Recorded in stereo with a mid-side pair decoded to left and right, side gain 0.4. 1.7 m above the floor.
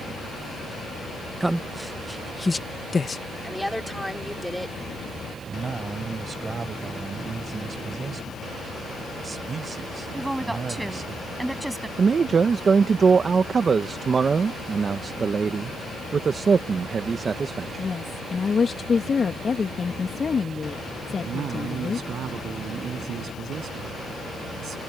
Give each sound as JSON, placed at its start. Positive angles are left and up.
{"t": 1.4, "sound": "a man speaking", "azimuth_deg": -20}
{"t": 3.4, "sound": "a woman speaking", "azimuth_deg": 0}
{"t": 5.5, "sound": "a man speaking", "azimuth_deg": -45}
{"t": 10.1, "sound": "a woman speaking", "azimuth_deg": -15}
{"t": 12.0, "sound": "a man speaking", "azimuth_deg": -45}
{"t": 17.8, "sound": "a woman speaking", "azimuth_deg": 40}
{"t": 21.2, "sound": "a man speaking", "azimuth_deg": -65}